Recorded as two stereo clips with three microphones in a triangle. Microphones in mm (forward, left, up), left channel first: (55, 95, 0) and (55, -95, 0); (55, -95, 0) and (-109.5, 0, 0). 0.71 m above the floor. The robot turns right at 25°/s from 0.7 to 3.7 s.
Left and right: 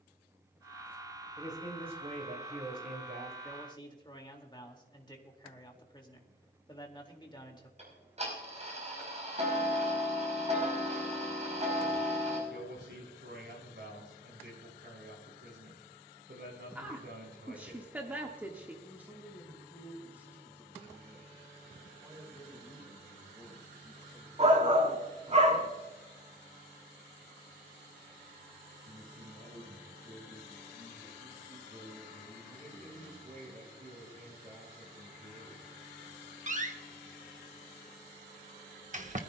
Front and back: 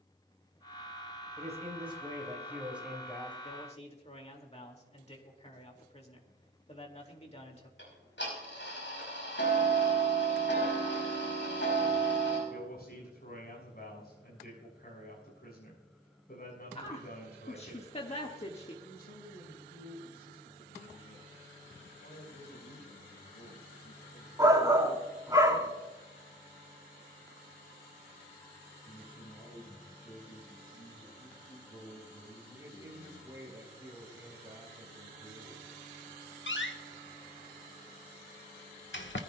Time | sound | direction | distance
1.4 | a man speaking | 160° right | 3.5 m
3.4 | a man speaking | 20° left | 2 m
7.8 | ticking | 35° right | 5.5 m
12.5 | a man speaking | 65° right | 6.5 m
16.8 | a woman speaking | 15° right | 1.2 m
18.8 | a man speaking | 5° right | 5 m
24.4 | a shout | 140° right | 2 m
28.9 | a man speaking | 65° right | 5.5 m
32.5 | a man speaking | 135° right | 6 m
36.5 | a door slam | 40° right | 1.2 m